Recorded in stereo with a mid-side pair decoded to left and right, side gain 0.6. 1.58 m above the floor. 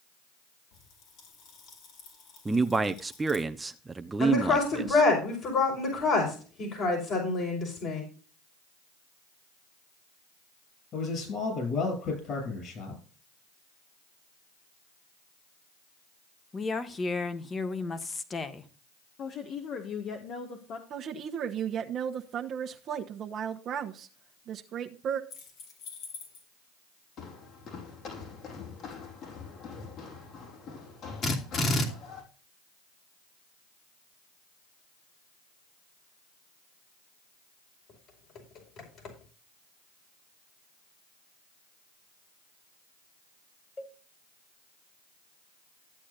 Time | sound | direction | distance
0.7 | a pop | 65° left | 5.5 m
2.5 | a man speaking | 20° right | 0.8 m
4.2 | a woman speaking | 50° left | 5 m
10.9 | a man speaking | 50° left | 9 m
16.5 | a woman speaking | 25° left | 1.7 m
19.2 | a woman speaking | 55° left | 1.8 m
20.9 | a woman speaking | 50° right | 1.1 m
25.3 | keys jangling | 65° left | 4 m
27.2 | footsteps | 60° left | 5 m
31.2 | a drill | 40° left | 3 m
37.9 | typing on a keyboard | 55° left | 5 m
43.8 | a cowbell | 15° left | 2.5 m